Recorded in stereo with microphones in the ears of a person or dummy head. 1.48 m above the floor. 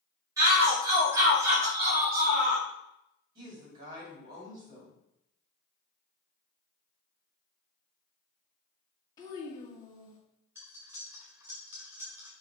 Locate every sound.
0.4 s a shout: 10° right (ahead or behind), 2.5 m
3.4 s a woman speaking: 20° right (ahead or behind), 3.5 m
9.2 s a child speaking: 30° left (ahead or behind), 1.8 m
10.6 s cutlery clinking: 20° right (ahead or behind), 2.5 m